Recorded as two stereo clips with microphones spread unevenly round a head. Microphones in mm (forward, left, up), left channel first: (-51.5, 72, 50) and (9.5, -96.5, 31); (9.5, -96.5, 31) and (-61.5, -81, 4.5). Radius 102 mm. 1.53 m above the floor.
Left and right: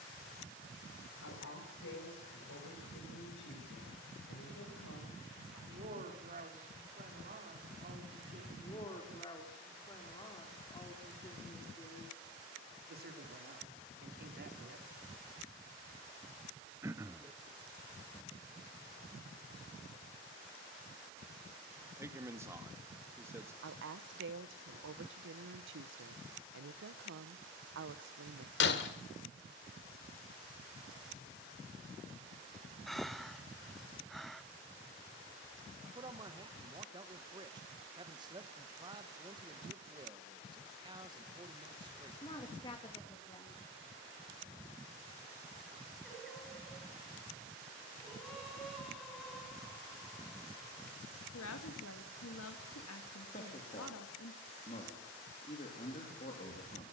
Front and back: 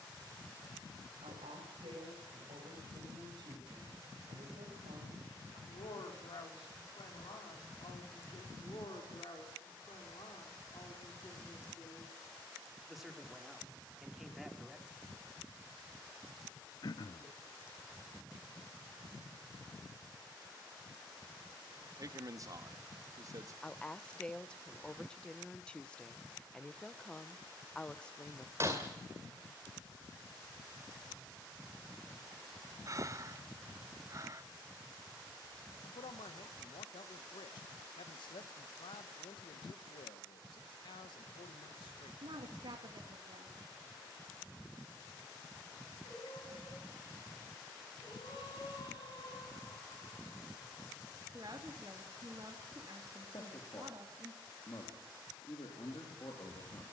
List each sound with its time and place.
1.2 s a woman speaking: 125° left, 7.5 m
5.7 s a woman speaking: 20° right, 5 m
8.6 s a woman speaking: 40° left, 3.5 m
12.9 s a man speaking: 105° right, 4.5 m
16.8 s throat clearing: 10° left, 0.5 m
22.0 s a man speaking: 150° right, 2.0 m
23.6 s a woman speaking: 90° right, 1.2 m
28.6 s breaking glass: 85° left, 2 m
32.9 s breathing: 160° right, 0.9 m
35.8 s a man speaking: straight ahead, 1.7 m
42.2 s a woman speaking: 175° left, 3 m
46.0 s singing: 20° left, 5.5 m
51.3 s a woman speaking: 95° left, 2.5 m
53.3 s a man speaking: 55° left, 3.5 m